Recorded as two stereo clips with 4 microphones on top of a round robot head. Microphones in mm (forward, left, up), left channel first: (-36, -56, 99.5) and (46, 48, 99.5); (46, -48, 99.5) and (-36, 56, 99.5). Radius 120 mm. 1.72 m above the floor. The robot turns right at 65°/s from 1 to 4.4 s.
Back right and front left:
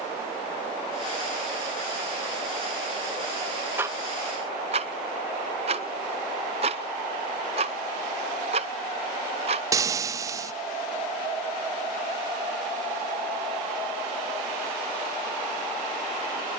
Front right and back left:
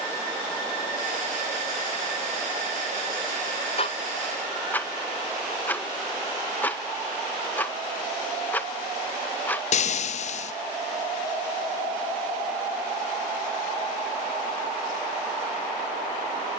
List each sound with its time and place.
3.8 s ticking: 20° right, 0.6 m; by 9.6 s 20° left, 0.6 m
9.7 s frying: 15° right, 0.5 m